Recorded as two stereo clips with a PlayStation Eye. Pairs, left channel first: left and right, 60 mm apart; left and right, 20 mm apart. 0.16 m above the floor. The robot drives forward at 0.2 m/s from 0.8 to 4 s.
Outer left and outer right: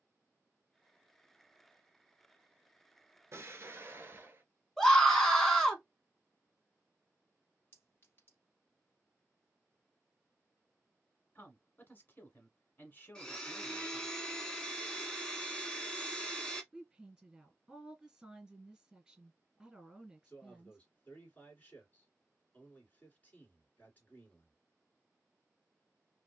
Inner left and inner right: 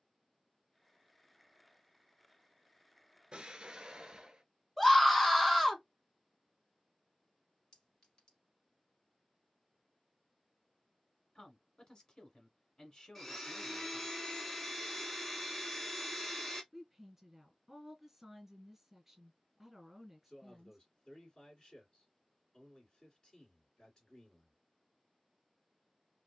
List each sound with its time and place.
3.3 s an explosion: 50° right (ahead or behind), 0.6 m; by 4.5 s 40° right (ahead or behind), 0.6 m
4.8 s a scream: 10° left (ahead or behind), 1.2 m
7.7 s a clink: 35° left (ahead or behind), 1.8 m
11.3 s a man speaking: 35° left (ahead or behind), 1.2 m
13.2 s a blender: 10° left (ahead or behind), 0.9 m
16.7 s a woman speaking: 10° right (ahead or behind), 1.4 m
20.2 s a man speaking: 25° left (ahead or behind), 2 m